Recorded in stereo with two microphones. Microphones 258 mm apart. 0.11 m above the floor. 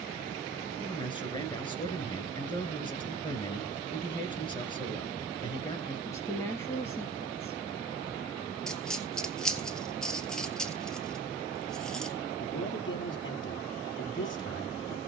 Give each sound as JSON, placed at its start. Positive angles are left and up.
{"t": 0.8, "sound": "a man speaking", "side_deg": 20, "distance_m": 1.6}
{"t": 6.0, "sound": "a woman speaking", "side_deg": 10, "distance_m": 2.5}
{"t": 8.7, "sound": "a dropped coin", "side_deg": 5, "distance_m": 1.2}
{"t": 12.4, "sound": "a man speaking", "side_deg": 50, "distance_m": 2.5}